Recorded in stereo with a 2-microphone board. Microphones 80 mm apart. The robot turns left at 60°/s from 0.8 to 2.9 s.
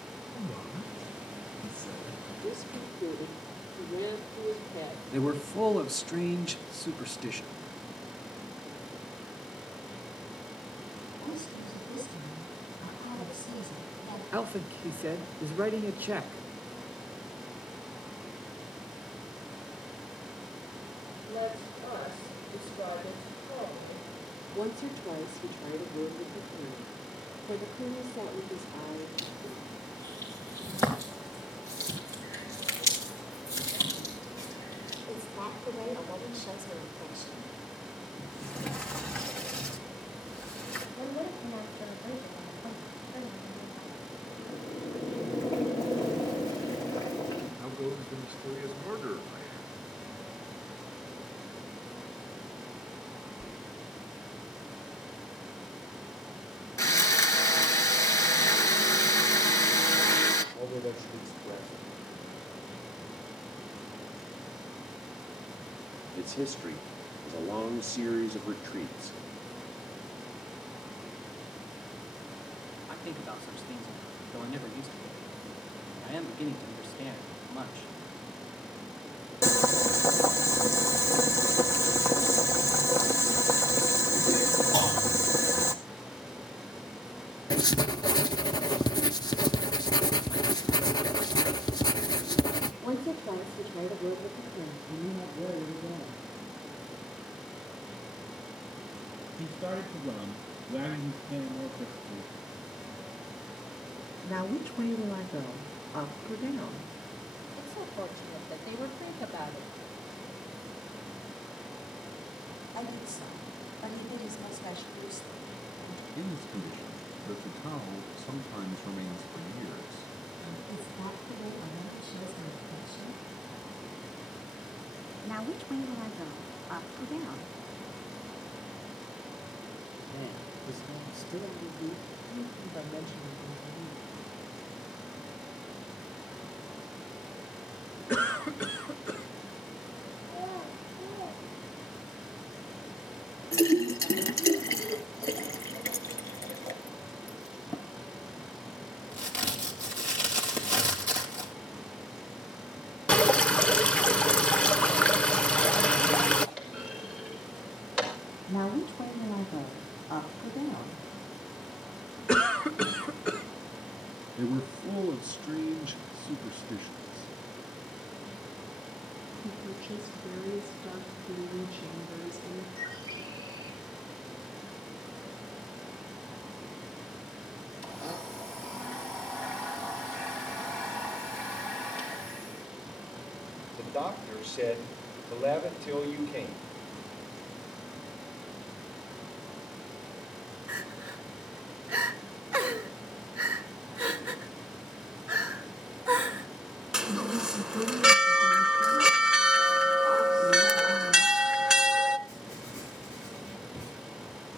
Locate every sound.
0.3 s a man speaking: 5° right (ahead or behind), 1.2 m; by 2.3 s 20° left (ahead or behind), 1.2 m
2.4 s a woman speaking: 25° left (ahead or behind), 4 m; by 5.0 s 50° left (ahead or behind), 4 m
5.1 s a man speaking: 5° left (ahead or behind), 1.1 m
11.2 s a woman speaking: 80° left, 9 m
14.3 s a man speaking: 25° right (ahead or behind), 1.2 m
21.3 s a woman speaking: 80° left, 9.5 m
24.5 s a woman speaking: 45° left (ahead or behind), 3.5 m
29.2 s crushing: 40° left (ahead or behind), 4.5 m
35.1 s a woman speaking: 15° left (ahead or behind), 6 m
38.2 s a sliding door: 15° left (ahead or behind), 2.5 m
41.0 s a woman speaking: 45° left (ahead or behind), 10 m
44.3 s boiling: 60° left (ahead or behind), 5.5 m
47.6 s a man speaking: 15° right (ahead or behind), 1.2 m
53.4 s a whoosh: 40° left (ahead or behind), 3 m
56.8 s sawing: 45° left (ahead or behind), 2 m
60.5 s a man speaking: 65° left (ahead or behind), 6 m
66.1 s a man speaking: 25° left (ahead or behind), 3 m
72.9 s a man speaking: 15° left (ahead or behind), 3 m
79.4 s boiling: 35° left (ahead or behind), 1.2 m
84.7 s a clunk: 75° left (ahead or behind), 8.5 m
87.5 s writing: 60° left (ahead or behind), 0.7 m
92.8 s a woman speaking: 50° left (ahead or behind), 2.5 m
94.9 s a man speaking: 5° left (ahead or behind), 7 m
99.4 s a man speaking: 10° right (ahead or behind), 3 m
104.2 s a woman speaking: 30° left (ahead or behind), 2 m
107.6 s a woman speaking: 45° left (ahead or behind), 4 m
112.8 s a woman speaking: 70° left (ahead or behind), 4.5 m
116.2 s a man speaking: 50° left (ahead or behind), 1.7 m
120.7 s a woman speaking: 80° left, 9 m
125.2 s a woman speaking: centre (ahead or behind), 1.3 m
130.0 s a man speaking: 55° left (ahead or behind), 2.5 m
132.1 s a woman speaking: 55° left (ahead or behind), 3 m
138.1 s a cough: 25° left (ahead or behind), 1.6 m
140.2 s a child speaking: 55° left (ahead or behind), 6 m
143.5 s a splash: 45° left (ahead or behind), 1.1 m
149.1 s a crack: 20° left (ahead or behind), 3 m
153.1 s dripping: 15° left (ahead or behind), 0.6 m
156.6 s a clunk: 10° left (ahead or behind), 5.5 m
158.5 s a woman speaking: 75° left (ahead or behind), 3.5 m
162.3 s a cough: 15° left (ahead or behind), 1.2 m
164.4 s a man speaking: 20° right (ahead or behind), 1.2 m
169.4 s a woman speaking: 15° right (ahead or behind), 2 m
172.8 s a bird: 75° left (ahead or behind), 3.5 m
177.8 s a blender: 15° left (ahead or behind), 4.5 m
183.8 s a man speaking: 10° left (ahead or behind), 4.5 m
190.7 s crying: 20° right (ahead or behind), 1.6 m
196.9 s a chime: 10° right (ahead or behind), 0.6 m
202.3 s writing: 40° left (ahead or behind), 9 m